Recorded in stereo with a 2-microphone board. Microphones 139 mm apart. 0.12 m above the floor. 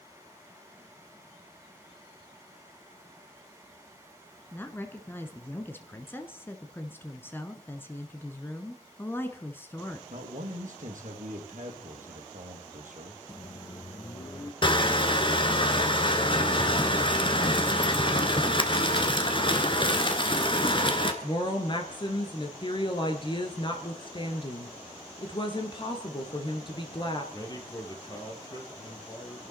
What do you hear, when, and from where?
4.5 s a woman speaking: 15° left (ahead or behind), 1.1 m
10.1 s a man speaking: 70° right (ahead or behind), 3 m
13.3 s a microwave: 25° left (ahead or behind), 1.4 m
14.6 s crushing: 40° left (ahead or behind), 1.2 m
21.2 s a woman speaking: 35° left (ahead or behind), 1.8 m
27.3 s a man speaking: 30° left (ahead or behind), 2.5 m